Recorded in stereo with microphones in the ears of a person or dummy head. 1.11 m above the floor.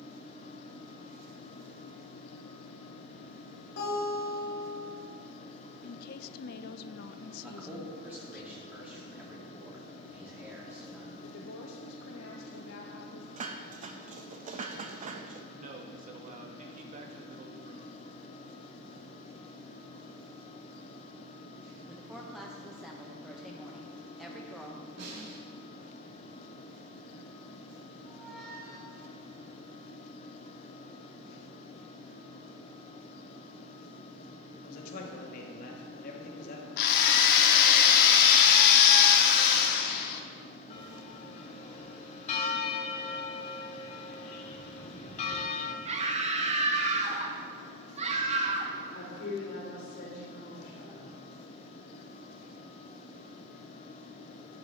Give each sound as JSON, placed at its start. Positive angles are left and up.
{"t": 3.8, "sound": "a guitar", "side_deg": 65, "distance_m": 3.5}
{"t": 5.8, "sound": "a woman speaking", "side_deg": 50, "distance_m": 0.5}
{"t": 7.4, "sound": "a man speaking", "side_deg": -5, "distance_m": 2.0}
{"t": 11.2, "sound": "a woman speaking", "side_deg": 70, "distance_m": 0.9}
{"t": 13.4, "sound": "dishes clattering", "side_deg": -40, "distance_m": 0.6}
{"t": 15.5, "sound": "a man speaking", "side_deg": -40, "distance_m": 1.1}
{"t": 21.9, "sound": "a woman speaking", "side_deg": -5, "distance_m": 1.1}
{"t": 25.0, "sound": "a snare drum", "side_deg": -80, "distance_m": 3.5}
{"t": 28.1, "sound": "a squeak", "side_deg": 0, "distance_m": 3.5}
{"t": 34.6, "sound": "a man speaking", "side_deg": 55, "distance_m": 1.6}
{"t": 36.8, "sound": "a drill", "side_deg": 60, "distance_m": 0.9}
{"t": 40.7, "sound": "a bell", "side_deg": 45, "distance_m": 1.3}
{"t": 45.9, "sound": "a scream", "side_deg": -30, "distance_m": 0.9}
{"t": 48.9, "sound": "a woman speaking", "side_deg": 85, "distance_m": 3.5}